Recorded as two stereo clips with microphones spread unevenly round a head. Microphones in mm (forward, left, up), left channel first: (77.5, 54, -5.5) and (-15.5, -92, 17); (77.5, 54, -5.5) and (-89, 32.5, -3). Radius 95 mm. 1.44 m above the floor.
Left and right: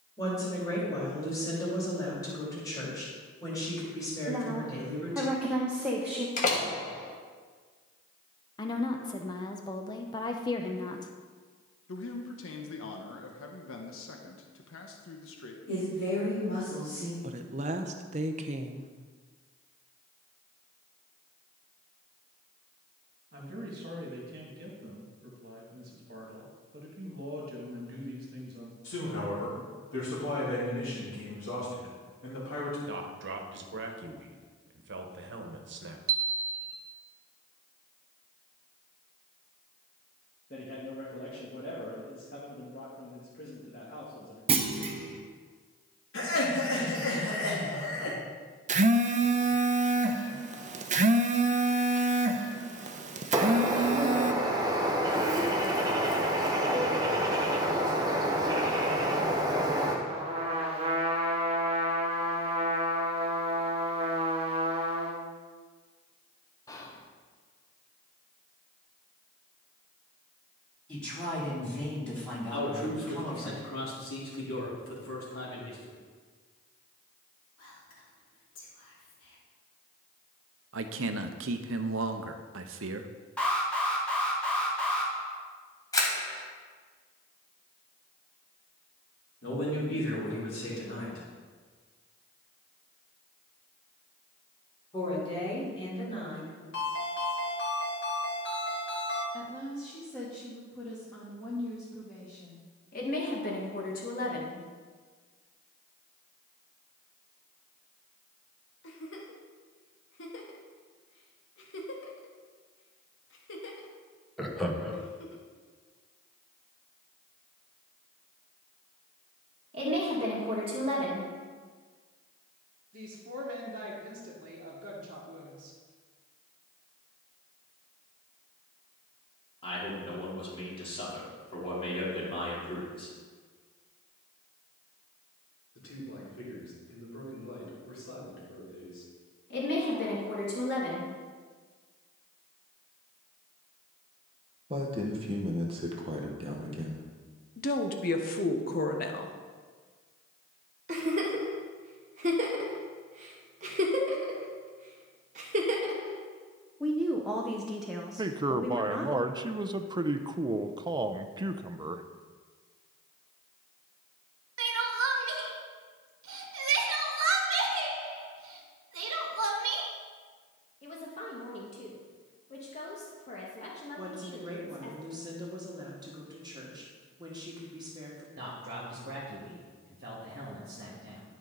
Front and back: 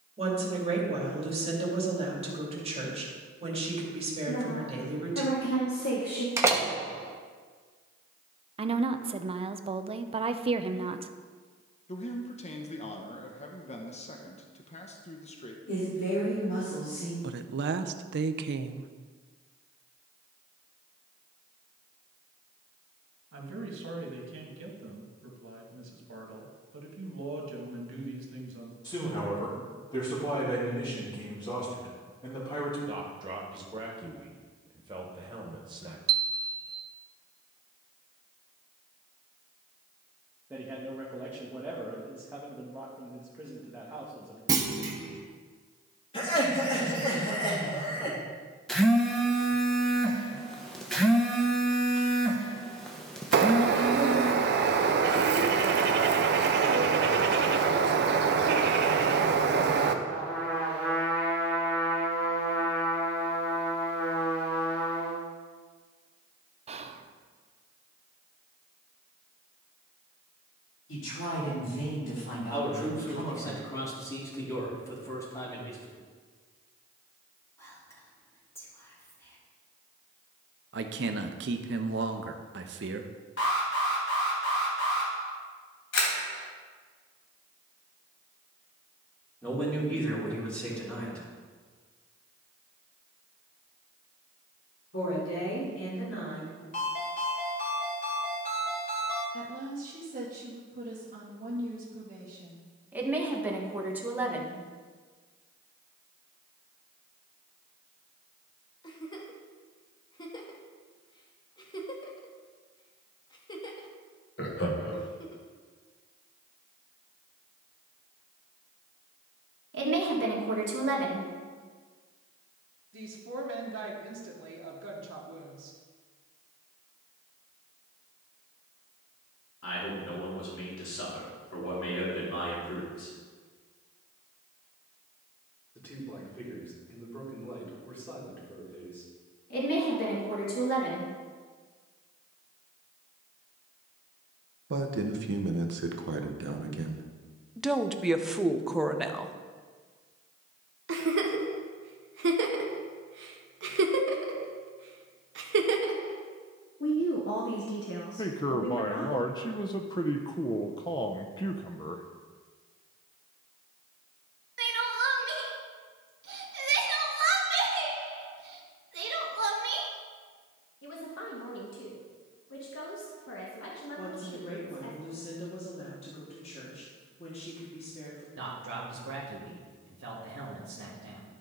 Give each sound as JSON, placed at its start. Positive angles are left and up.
{"t": 0.2, "sound": "a woman speaking", "azimuth_deg": 130, "distance_m": 2.5}
{"t": 4.3, "sound": "a woman speaking", "azimuth_deg": -40, "distance_m": 1.1}
{"t": 6.4, "sound": "a door slam", "azimuth_deg": 115, "distance_m": 1.3}
{"t": 8.6, "sound": "a woman speaking", "azimuth_deg": 130, "distance_m": 0.6}
{"t": 11.9, "sound": "a man speaking", "azimuth_deg": 60, "distance_m": 1.0}
{"t": 15.7, "sound": "a woman speaking", "azimuth_deg": 20, "distance_m": 4.0}
{"t": 17.2, "sound": "a woman speaking", "azimuth_deg": -170, "distance_m": 0.5}
{"t": 23.3, "sound": "a man speaking", "azimuth_deg": -170, "distance_m": 1.9}
{"t": 28.8, "sound": "a man speaking", "azimuth_deg": 70, "distance_m": 3.0}
{"t": 32.9, "sound": "a man speaking", "azimuth_deg": -105, "distance_m": 1.2}
{"t": 36.1, "sound": "a chime", "azimuth_deg": -150, "distance_m": 1.1}
{"t": 40.5, "sound": "a man speaking", "azimuth_deg": 110, "distance_m": 1.5}
{"t": 44.5, "sound": "a clunk", "azimuth_deg": -115, "distance_m": 0.9}
{"t": 46.1, "sound": "laughter", "azimuth_deg": 65, "distance_m": 3.0}
{"t": 48.7, "sound": "a phone buzzing", "azimuth_deg": -80, "distance_m": 0.7}
{"t": 53.3, "sound": "a bird", "azimuth_deg": 165, "distance_m": 0.6}
{"t": 60.0, "sound": "a trumpet", "azimuth_deg": -70, "distance_m": 1.4}
{"t": 66.7, "sound": "whispering", "azimuth_deg": 135, "distance_m": 0.8}
{"t": 70.9, "sound": "a man speaking", "azimuth_deg": -25, "distance_m": 4.0}
{"t": 72.5, "sound": "a man speaking", "azimuth_deg": 80, "distance_m": 3.0}
{"t": 77.6, "sound": "whispering", "azimuth_deg": 80, "distance_m": 3.0}
{"t": 80.7, "sound": "a man speaking", "azimuth_deg": -145, "distance_m": 0.7}
{"t": 83.4, "sound": "an alarm", "azimuth_deg": -25, "distance_m": 2.0}
{"t": 85.9, "sound": "a camera shutter", "azimuth_deg": -15, "distance_m": 3.0}
{"t": 89.4, "sound": "a man speaking", "azimuth_deg": 90, "distance_m": 3.5}
{"t": 94.9, "sound": "a woman speaking", "azimuth_deg": -5, "distance_m": 3.5}
{"t": 96.7, "sound": "a ringtone", "azimuth_deg": 50, "distance_m": 3.0}
{"t": 99.3, "sound": "a woman speaking", "azimuth_deg": 140, "distance_m": 2.0}
{"t": 102.9, "sound": "a woman speaking", "azimuth_deg": 105, "distance_m": 1.7}
{"t": 108.8, "sound": "a giggle", "azimuth_deg": 70, "distance_m": 1.2}
{"t": 114.4, "sound": "laughter", "azimuth_deg": -30, "distance_m": 1.4}
{"t": 119.7, "sound": "a woman speaking", "azimuth_deg": 175, "distance_m": 1.9}
{"t": 122.9, "sound": "a woman speaking", "azimuth_deg": -175, "distance_m": 1.5}
{"t": 129.6, "sound": "a man speaking", "azimuth_deg": 0, "distance_m": 3.0}
{"t": 135.8, "sound": "a man speaking", "azimuth_deg": 85, "distance_m": 3.0}
{"t": 139.5, "sound": "a woman speaking", "azimuth_deg": 35, "distance_m": 2.5}
{"t": 144.7, "sound": "a man speaking", "azimuth_deg": 175, "distance_m": 1.0}
{"t": 147.6, "sound": "a woman speaking", "azimuth_deg": 100, "distance_m": 0.8}
{"t": 150.9, "sound": "a giggle", "azimuth_deg": 180, "distance_m": 1.1}
{"t": 156.8, "sound": "a woman speaking", "azimuth_deg": -35, "distance_m": 0.8}
{"t": 158.2, "sound": "a man speaking", "azimuth_deg": -60, "distance_m": 0.6}
{"t": 164.6, "sound": "crying", "azimuth_deg": -135, "distance_m": 1.2}
{"t": 170.8, "sound": "a woman speaking", "azimuth_deg": 5, "distance_m": 1.5}
{"t": 174.0, "sound": "a woman speaking", "azimuth_deg": -55, "distance_m": 1.5}
{"t": 178.4, "sound": "a man speaking", "azimuth_deg": -165, "distance_m": 1.7}